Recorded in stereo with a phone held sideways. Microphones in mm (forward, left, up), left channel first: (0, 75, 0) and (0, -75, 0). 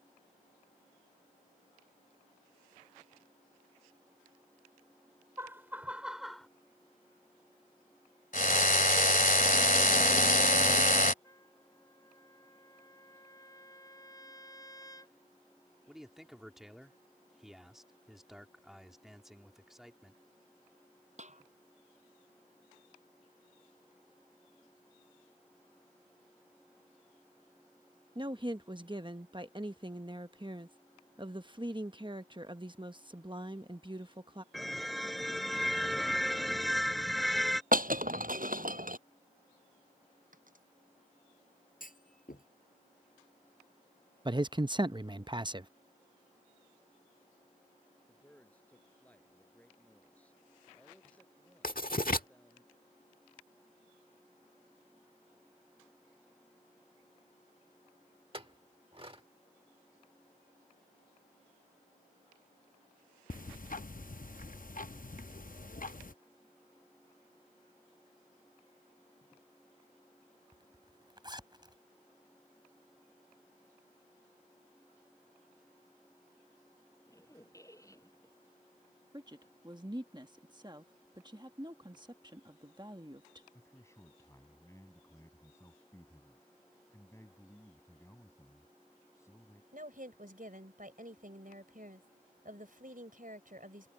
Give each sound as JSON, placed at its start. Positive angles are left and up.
{"t": 5.4, "sound": "laughter", "side_deg": -20}
{"t": 8.3, "sound": "a drill", "side_deg": 65}
{"t": 11.2, "sound": "a trumpet", "side_deg": 25}
{"t": 15.9, "sound": "a man speaking", "side_deg": 0}
{"t": 21.2, "sound": "a snare drum", "side_deg": -55}
{"t": 28.1, "sound": "a woman speaking", "side_deg": -30}
{"t": 34.5, "sound": "a car horn", "side_deg": 0}
{"t": 37.7, "sound": "breaking glass", "side_deg": -70}
{"t": 40.3, "sound": "a dropped coin", "side_deg": -65}
{"t": 41.8, "sound": "a clunk", "side_deg": 70}
{"t": 44.2, "sound": "a man speaking", "side_deg": -30}
{"t": 48.1, "sound": "a man speaking", "side_deg": 10}
{"t": 51.6, "sound": "writing", "side_deg": 75}
{"t": 58.3, "sound": "a clink", "side_deg": -35}
{"t": 63.3, "sound": "ticking", "side_deg": 70}
{"t": 70.5, "sound": "a zipper", "side_deg": -30}
{"t": 77.1, "sound": "a squeak", "side_deg": 20}
{"t": 79.1, "sound": "a woman speaking", "side_deg": -30}
{"t": 83.5, "sound": "a man speaking", "side_deg": 20}
{"t": 89.7, "sound": "a woman speaking", "side_deg": -70}